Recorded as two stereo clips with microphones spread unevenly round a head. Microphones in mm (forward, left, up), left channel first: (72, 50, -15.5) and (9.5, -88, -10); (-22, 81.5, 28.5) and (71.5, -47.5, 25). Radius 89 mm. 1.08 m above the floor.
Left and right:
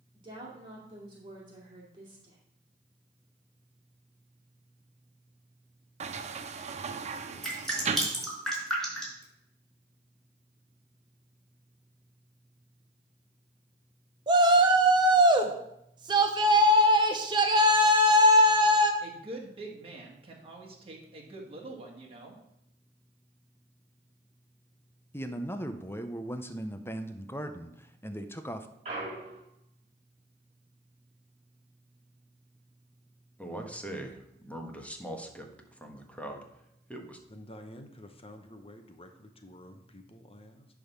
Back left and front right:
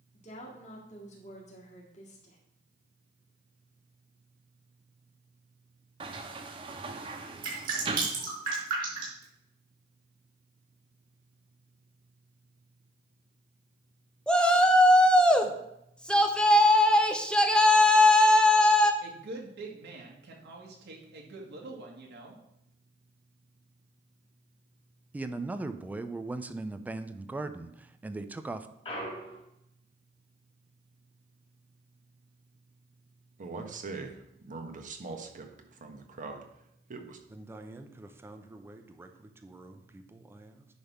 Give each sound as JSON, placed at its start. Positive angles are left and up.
{"t": 0.1, "sound": "a woman speaking", "azimuth_deg": 180, "distance_m": 2.0}
{"t": 6.0, "sound": "a sliding door", "azimuth_deg": -110, "distance_m": 0.6}
{"t": 7.4, "sound": "dripping", "azimuth_deg": -20, "distance_m": 4.5}
{"t": 14.3, "sound": "a shout", "azimuth_deg": -155, "distance_m": 0.8}
{"t": 19.0, "sound": "a woman speaking", "azimuth_deg": -60, "distance_m": 1.7}
{"t": 25.1, "sound": "a man speaking", "azimuth_deg": 15, "distance_m": 0.6}
{"t": 28.9, "sound": "a clunk", "azimuth_deg": -170, "distance_m": 1.8}
{"t": 33.4, "sound": "a man speaking", "azimuth_deg": -15, "distance_m": 1.4}
{"t": 37.3, "sound": "a man speaking", "azimuth_deg": 20, "distance_m": 0.8}